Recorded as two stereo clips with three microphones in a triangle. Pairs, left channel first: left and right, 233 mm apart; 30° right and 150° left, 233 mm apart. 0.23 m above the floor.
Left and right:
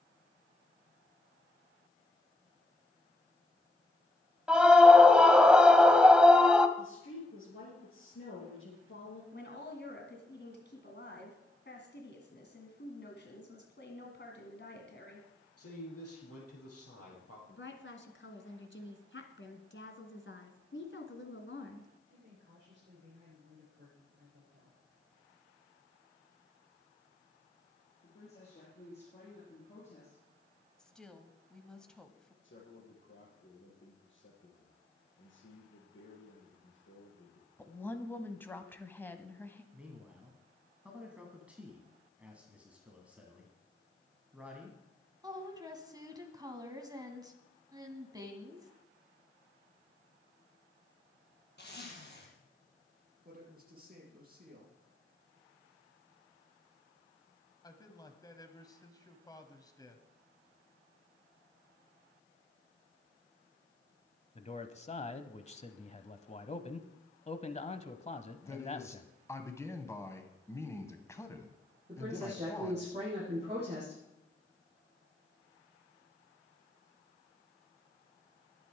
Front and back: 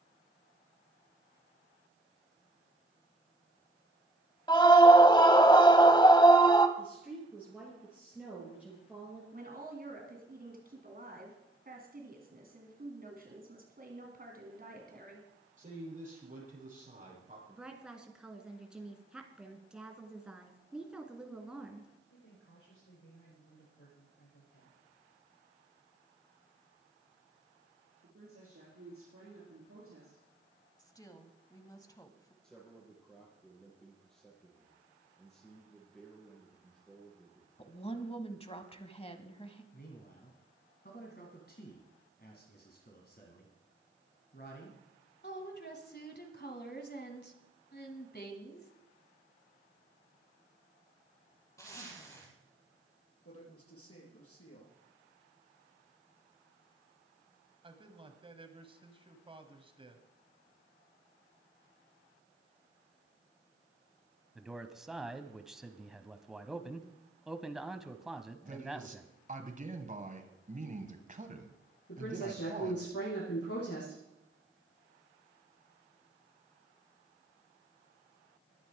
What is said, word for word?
The street was white with snow which had fallen. When all Europe is eating to keep alive, fastidiousness and food notions must play no part in the dietary. Saying this, he went to the side. The bright flash of colors under Jimmy's hat brim dazzled his eyes, and he felt a little alarmed. Leaning cautiously behind the window curtain, Franklin thought. The Princess Jacqueline sprang up in protest. Still, we must hope. Several of the craft were limping separately and seemed barely under control of the One woman dropped her head in her hand. Meanwhile, how about a drop of tea? Asked Missus Phillips suddenly. Roddy? Oh, dress suit and collars and... and things. But it was to save Lucille. I've been like that ever since your father's death. The door at the side, which Sydney had left wide open, opened onto a closet and that was it. I began by meaning to cut him. The Princess Jacqueline sprang up in protest.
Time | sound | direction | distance
4.5 | a scream | 10° right | 1.0 m
6.8 | a woman speaking | 65° left | 5 m
9.3 | a woman speaking | 110° left | 2 m
15.6 | a man speaking | 95° left | 7.5 m
17.5 | a woman speaking | 65° left | 2 m
22.1 | a woman speaking | 50° right | 8 m
28.0 | a woman speaking | 135° left | 5.5 m
30.8 | a woman speaking | 10° left | 1.3 m
32.4 | a man speaking | 55° left | 5.5 m
37.6 | a woman speaking | 15° left | 1.2 m
39.7 | a man speaking | 5° right | 2 m
45.2 | a woman speaking | 20° right | 1.8 m
51.6 | a zipper | 45° left | 4 m
53.2 | a woman speaking | 40° right | 5 m
57.6 | a man speaking | 135° left | 1.3 m
64.3 | a man speaking | 65° left | 1.1 m
68.5 | a man speaking | 160° left | 1.6 m
71.9 | a woman speaking | 25° right | 7.5 m